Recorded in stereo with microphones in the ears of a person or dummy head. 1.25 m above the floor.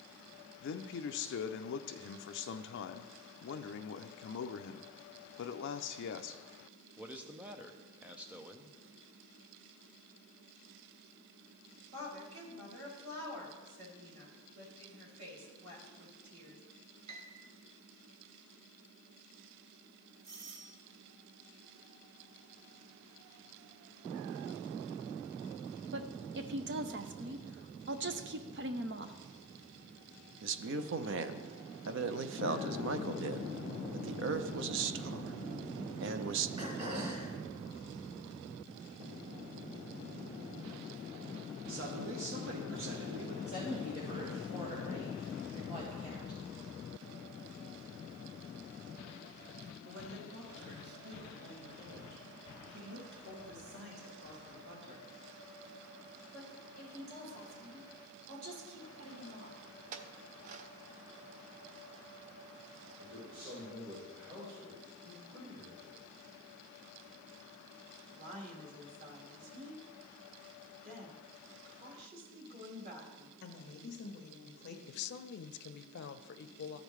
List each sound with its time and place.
0.6 s a man speaking: 60° left (ahead or behind), 0.5 m
7.0 s a man speaking: 10° right (ahead or behind), 0.6 m
11.9 s a woman speaking: 75° right (ahead or behind), 4 m
17.1 s a piano: 30° right (ahead or behind), 1.0 m
20.2 s a doorbell: 55° right (ahead or behind), 3 m
25.9 s a woman speaking: 60° right (ahead or behind), 0.6 m
30.4 s a man speaking: 65° right (ahead or behind), 0.6 m
36.6 s throat clearing: 30° right (ahead or behind), 3 m
41.7 s a man speaking: 65° right (ahead or behind), 1.1 m
43.5 s a woman speaking: 35° right (ahead or behind), 1.8 m
49.8 s a man speaking: 70° right (ahead or behind), 3 m
56.3 s a woman speaking: 75° right (ahead or behind), 3.5 m
59.9 s a clink: 40° right (ahead or behind), 0.6 m
63.0 s a man speaking: 80° right, 4 m
68.1 s a woman speaking: 45° right (ahead or behind), 1.7 m
73.4 s a woman speaking: 45° left (ahead or behind), 1.1 m
74.9 s a woman speaking: 60° left (ahead or behind), 0.5 m